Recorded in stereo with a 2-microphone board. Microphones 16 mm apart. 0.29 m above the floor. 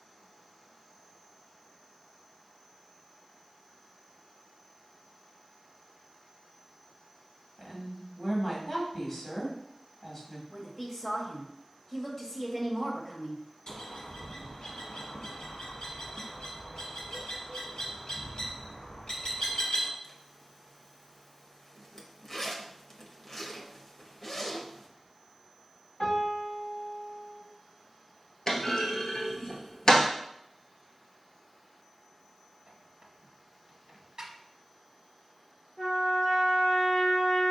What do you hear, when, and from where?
7.6 s a woman speaking: 25° left (ahead or behind), 1.6 m
10.5 s a woman speaking: 25° left (ahead or behind), 1.4 m
13.7 s a bird: 70° left (ahead or behind), 1.1 m
20.0 s a zipper: 20° left (ahead or behind), 0.6 m
26.0 s a piano: 60° left (ahead or behind), 2 m
28.5 s a clunk: 40° left (ahead or behind), 1.0 m
32.7 s a squeak: 50° right (ahead or behind), 0.8 m
35.8 s a trumpet: 65° left (ahead or behind), 2.5 m